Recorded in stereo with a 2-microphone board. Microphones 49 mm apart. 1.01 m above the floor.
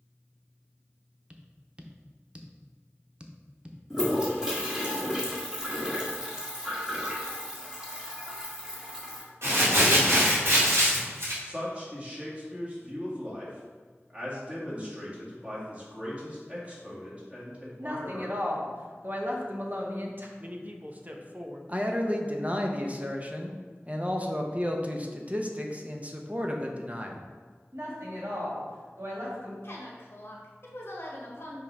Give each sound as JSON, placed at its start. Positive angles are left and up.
{"t": 1.3, "sound": "tapping", "side_deg": -20, "distance_m": 0.6}
{"t": 3.9, "sound": "a toilet flushing", "side_deg": -15, "distance_m": 1.3}
{"t": 9.4, "sound": "crumpling", "side_deg": -70, "distance_m": 2.5}
{"t": 11.4, "sound": "a man speaking", "side_deg": -25, "distance_m": 2.0}
{"t": 17.8, "sound": "a woman speaking", "side_deg": -45, "distance_m": 0.9}
{"t": 20.4, "sound": "a man speaking", "side_deg": -35, "distance_m": 0.6}
{"t": 21.7, "sound": "a man speaking", "side_deg": -30, "distance_m": 0.7}
{"t": 27.7, "sound": "a woman speaking", "side_deg": -70, "distance_m": 2.5}
{"t": 29.6, "sound": "a woman speaking", "side_deg": 55, "distance_m": 1.2}